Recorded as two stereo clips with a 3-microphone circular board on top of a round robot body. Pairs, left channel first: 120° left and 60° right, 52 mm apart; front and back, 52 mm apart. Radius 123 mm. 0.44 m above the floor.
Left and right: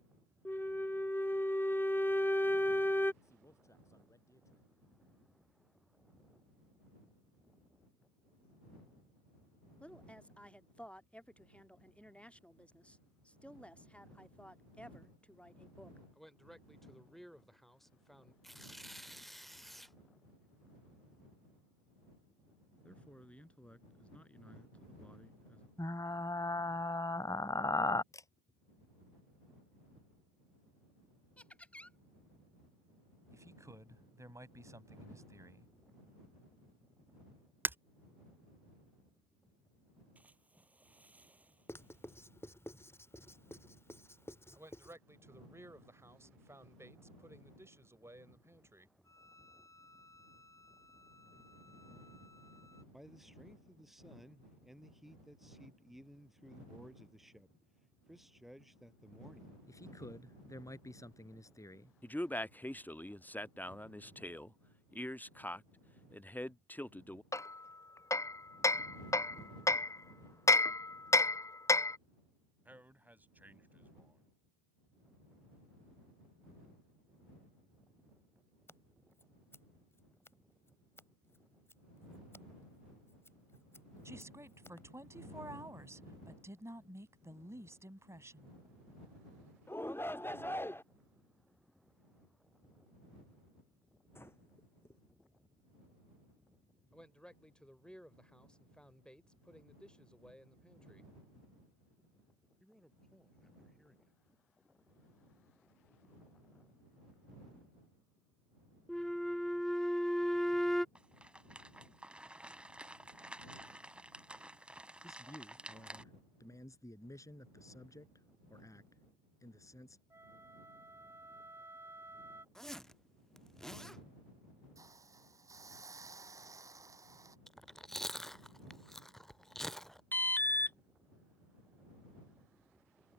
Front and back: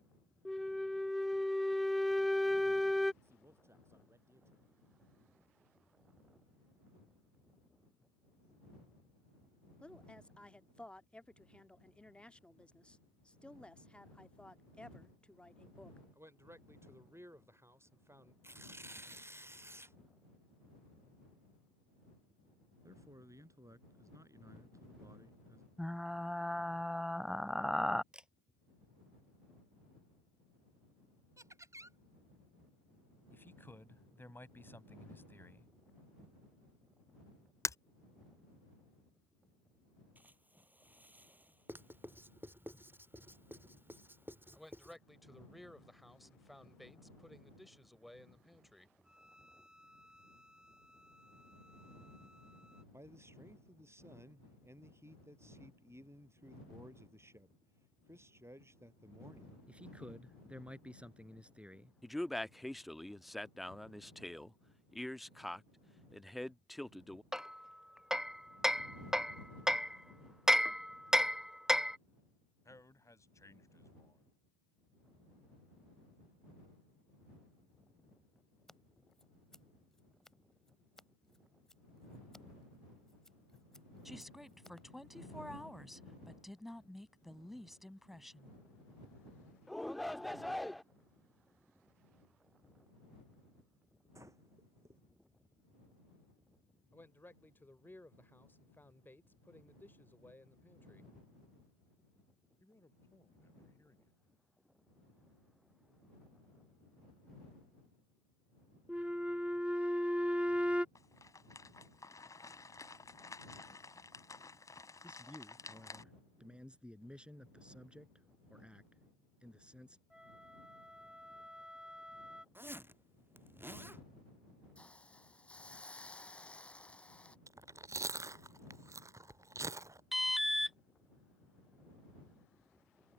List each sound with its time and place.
0.5 s a flute: 95° left
3.2 s a man speaking: 145° left
9.8 s a woman speaking: 65° left
16.1 s a man speaking: 155° right
18.4 s tearing paper: 155° right
22.8 s a man speaking: 175° right
25.8 s frying: 100° left
28.1 s a camera shutter: 110° left
31.4 s laughter: 175° right
33.3 s a man speaking: 45° right
37.6 s breaking glass: 10° right
40.1 s a splash: 125° right
41.7 s writing: 145° left
44.5 s a man speaking: 90° right
49.0 s a violin: 105° left
52.9 s a man speaking: 145° right
59.7 s a man speaking: 115° left
62.0 s a man speaking: 95° left
67.3 s hammering: 100° left
72.7 s a man speaking: 5° right
78.7 s scissors: 80° left
84.0 s a woman speaking: 90° right
89.7 s a shout: 90° left
94.2 s breathing: 165° left
96.9 s a man speaking: 50° left
102.6 s a man speaking: 35° left
108.9 s a flute: 170° right
111.0 s a rattle: 10° left
115.0 s a man speaking: 110° left
120.1 s a flute: 100° right
122.5 s a zipper: 165° right
124.8 s a hiss: 65° right
127.5 s chewing: 160° right
130.1 s an alarm: 95° left